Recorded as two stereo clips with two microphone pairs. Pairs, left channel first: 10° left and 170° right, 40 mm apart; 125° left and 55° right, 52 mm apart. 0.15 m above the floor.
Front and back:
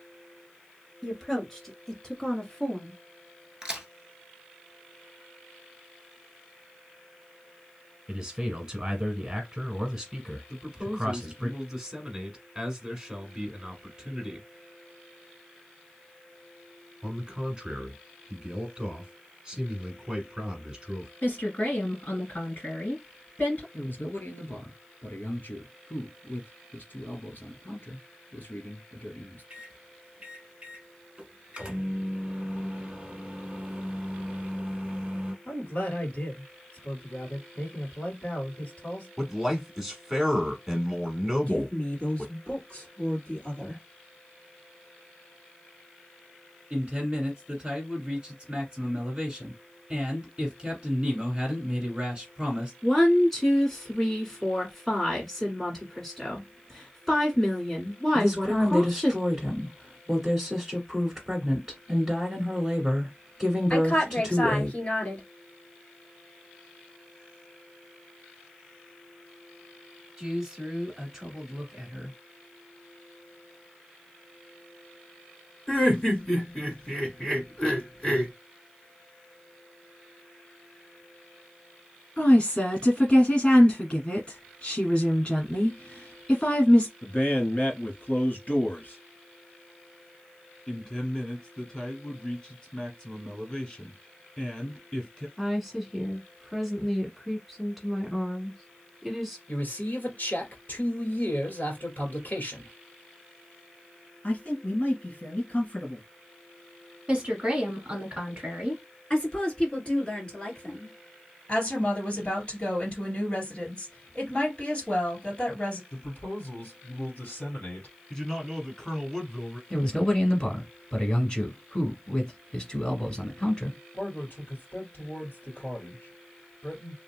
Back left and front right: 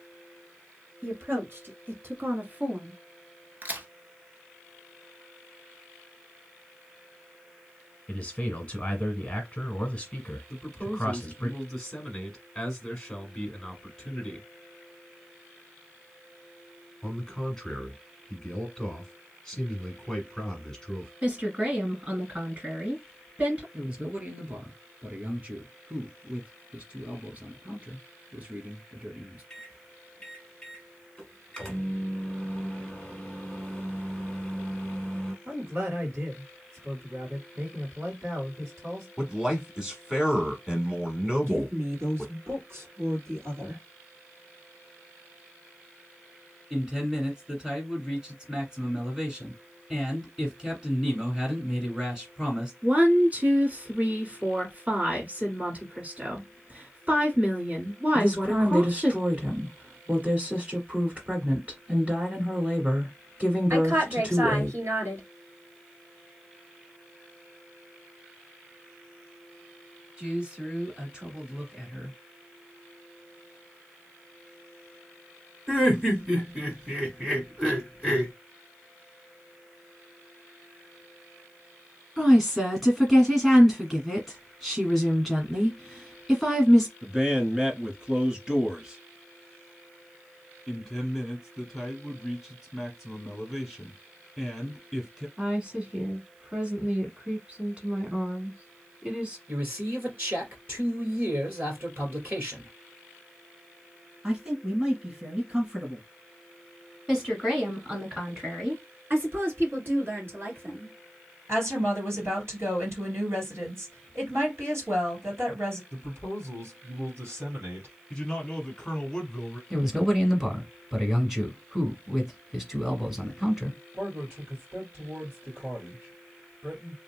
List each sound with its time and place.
1.0 s a woman speaking: 80° right, 1.7 m; by 3.0 s 40° right, 1.1 m
3.6 s a crack: 105° right, 0.8 m
8.1 s a man speaking: 145° left, 1.3 m
10.5 s a man speaking: 175° right, 1.1 m
17.0 s a man speaking: 175° right, 1.1 m
21.2 s a woman speaking: 10° right, 2.5 m
23.7 s a man speaking: 5° right, 1.9 m
29.5 s a microwave: 175° right, 1.0 m
35.5 s a man speaking: 50° right, 2.5 m
39.2 s a man speaking: 120° right, 1.2 m
41.5 s a woman speaking: 50° right, 1.9 m
46.7 s a man speaking: 120° right, 1.6 m
52.8 s a woman speaking: 75° right, 1.7 m
58.1 s a woman speaking: 100° right, 1.7 m
63.7 s a woman speaking: 45° right, 2 m
70.2 s a man speaking: 115° right, 1.3 m
75.7 s laughter: 25° right, 1.6 m
82.2 s a woman speaking: 30° left, 1.4 m
87.0 s a man speaking: 5° left, 1.9 m
90.7 s a man speaking: 25° left, 1.5 m
95.4 s a woman speaking: 95° right, 1.1 m
99.5 s a man speaking: 20° right, 2.0 m
104.2 s a man speaking: straight ahead, 1.9 m
107.1 s a woman speaking: 125° right, 1.5 m
109.1 s a woman speaking: 45° right, 2 m
111.5 s a woman speaking: 50° right, 2.5 m
115.9 s a man speaking: 25° right, 2 m
118.1 s a man speaking: 70° left, 1.1 m
119.7 s a man speaking: 20° left, 1.0 m
123.9 s a man speaking: 25° right, 2 m